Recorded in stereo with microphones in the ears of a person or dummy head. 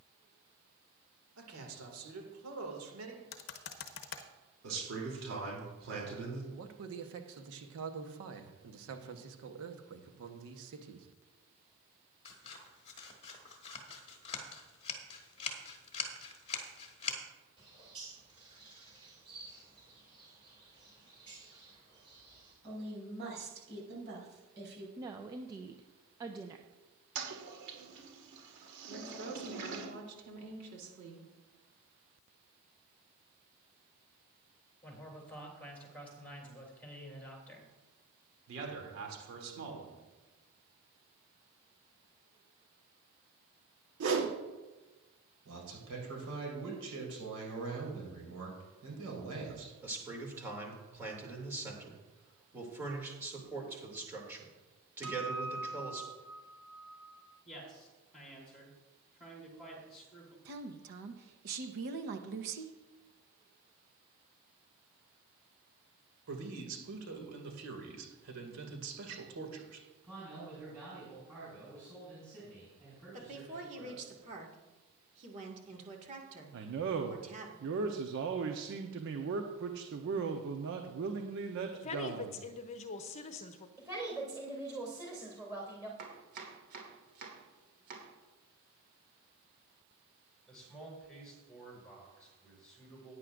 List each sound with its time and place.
1.4 s a man speaking: 80° right, 2 m
3.3 s typing on a keyboard: 55° left (ahead or behind), 0.7 m
4.6 s a man speaking: 85° right, 3 m
6.5 s a man speaking: 75° right (ahead or behind), 1.1 m
12.2 s scissors: 35° left (ahead or behind), 1.3 m
17.6 s a bird: 25° right (ahead or behind), 2.5 m
22.6 s a woman speaking: 60° right (ahead or behind), 5.5 m
25.0 s a woman speaking: 20° right (ahead or behind), 0.6 m
27.1 s a toilet flushing: 70° right (ahead or behind), 1.9 m
28.9 s a woman speaking: 60° right (ahead or behind), 3 m
34.8 s a man speaking: 10° left (ahead or behind), 3 m
38.5 s a man speaking: 75° right (ahead or behind), 2.5 m
44.0 s a whoosh: 80° right, 1.3 m
45.5 s a man speaking: 85° right, 4.5 m
49.8 s a man speaking: 15° right (ahead or behind), 2.5 m
55.0 s a guitar: 60° right (ahead or behind), 2 m
57.5 s a man speaking: centre (ahead or behind), 5 m
60.5 s a woman speaking: 55° right (ahead or behind), 1.0 m
66.3 s a man speaking: 85° right, 2.5 m
70.0 s a man speaking: 15° right (ahead or behind), 5.5 m
73.1 s a woman speaking: 40° right (ahead or behind), 2.0 m
76.5 s a man speaking: 65° right (ahead or behind), 0.8 m
81.7 s a woman speaking: 40° left (ahead or behind), 0.7 m
83.8 s a woman speaking: 15° right (ahead or behind), 3 m
86.0 s chopping: 50° right (ahead or behind), 2 m
90.5 s a man speaking: 5° left (ahead or behind), 5.5 m